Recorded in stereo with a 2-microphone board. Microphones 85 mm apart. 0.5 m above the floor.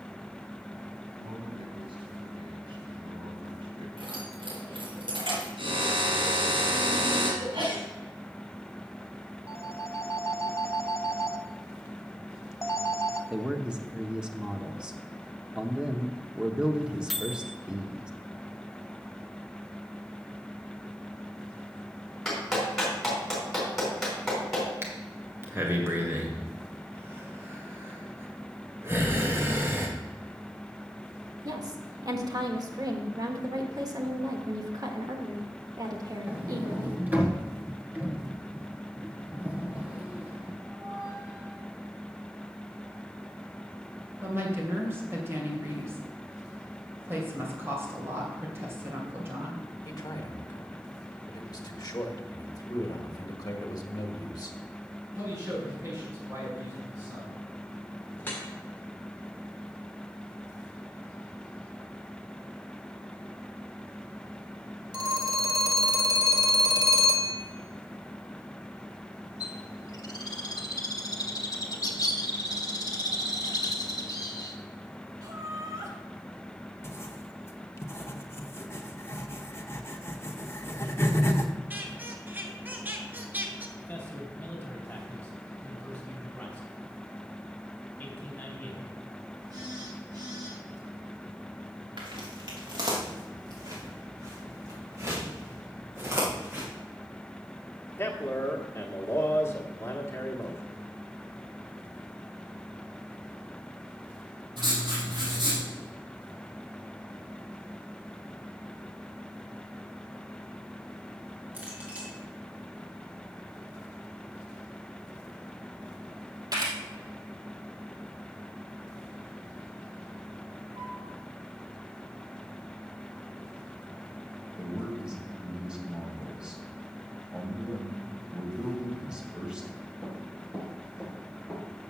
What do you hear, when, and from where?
1.2 s a man speaking: 75° right (ahead or behind), 3 m
4.0 s keys jangling: 80° right, 4.5 m
5.6 s a drill: 85° right, 4.5 m
7.4 s a sneeze: 75° right (ahead or behind), 3.5 m
9.5 s a phone ringing: 35° left (ahead or behind), 0.7 m
13.3 s a man speaking: 10° right (ahead or behind), 0.9 m
17.1 s a microwave: centre (ahead or behind), 0.8 m
22.2 s a clap: 5° left (ahead or behind), 4.5 m
24.8 s breathing: 30° right (ahead or behind), 1.6 m
31.4 s a woman speaking: 45° right (ahead or behind), 1.5 m
36.3 s a sliding door: 20° right (ahead or behind), 1.5 m
40.6 s a squeak: 65° right (ahead or behind), 6 m
44.2 s a woman speaking: 25° right (ahead or behind), 2.5 m
49.9 s a man speaking: 50° left (ahead or behind), 1.4 m
55.1 s a man speaking: 35° right (ahead or behind), 5.5 m
58.2 s dripping: 20° left (ahead or behind), 2 m
64.9 s a phone ringing: 55° right (ahead or behind), 1.4 m
69.4 s a bird: 45° left (ahead or behind), 1.2 m
75.2 s laughter: 45° right (ahead or behind), 2 m
76.8 s writing: 30° left (ahead or behind), 0.9 m
81.7 s a squeak: 20° right (ahead or behind), 1.2 m
83.8 s a man speaking: 15° left (ahead or behind), 3.5 m
89.5 s a phone buzzing: 50° right (ahead or behind), 4 m
92.0 s footsteps: 65° right (ahead or behind), 3 m; by 96.7 s 25° right (ahead or behind), 5.5 m
98.0 s a man speaking: 30° left (ahead or behind), 1.5 m
104.6 s writing: 60° right (ahead or behind), 4.5 m
111.5 s a clink: 15° right (ahead or behind), 2.5 m
116.5 s a camera shutter: 50° right (ahead or behind), 3 m
120.8 s a flute: 70° right (ahead or behind), 5.5 m
124.6 s a man speaking: 10° right (ahead or behind), 2.5 m
130.0 s running footsteps: 20° right (ahead or behind), 5.5 m; by 131.7 s 5° right (ahead or behind), 4 m